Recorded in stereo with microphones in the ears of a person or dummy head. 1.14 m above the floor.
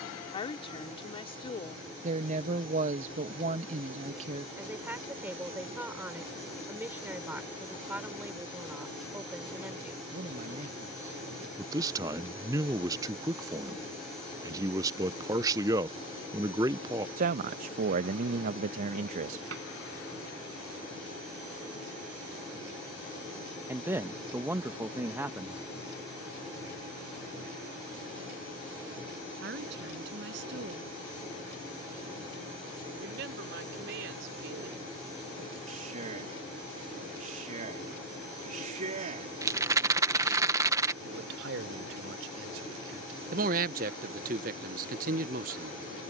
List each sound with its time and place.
0.3 s a woman speaking: 30° left (ahead or behind)
2.0 s a woman speaking: 40° right (ahead or behind)
4.6 s a woman speaking: 10° right (ahead or behind)
10.1 s a man speaking: 45° right (ahead or behind)
11.6 s a man speaking: 15° right (ahead or behind)
17.2 s a man speaking: 50° right (ahead or behind)
19.5 s a cupboard door: 85° right
23.7 s a man speaking: 15° right (ahead or behind)
29.4 s a woman speaking: 70° right (ahead or behind)
33.0 s a woman speaking: 70° right (ahead or behind)
35.7 s a man speaking: 45° right (ahead or behind)
39.4 s a rattle: 15° right (ahead or behind)
41.0 s a man speaking: 85° right
43.3 s a man speaking: 40° right (ahead or behind)